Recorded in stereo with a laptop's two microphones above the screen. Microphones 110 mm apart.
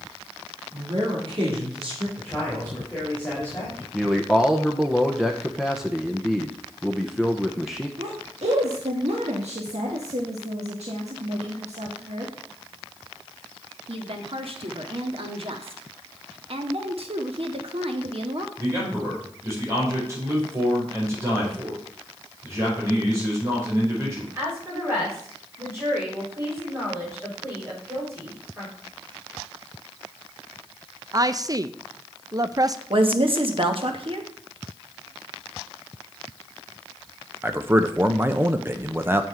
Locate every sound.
0.7 s a man speaking: 55° right (ahead or behind), 2.5 m
2.2 s a man speaking: 5° left (ahead or behind), 3.5 m
3.9 s a man speaking: 5° right (ahead or behind), 1.0 m
8.0 s a woman speaking: 80° right, 1.5 m
13.9 s a woman speaking: 60° right (ahead or behind), 1.6 m
18.6 s a man speaking: 30° right (ahead or behind), 4.5 m
24.4 s a woman speaking: 25° right (ahead or behind), 5.5 m
31.1 s a woman speaking: 35° right (ahead or behind), 0.6 m
32.9 s a woman speaking: 55° right (ahead or behind), 1.5 m
37.4 s a man speaking: 20° right (ahead or behind), 0.8 m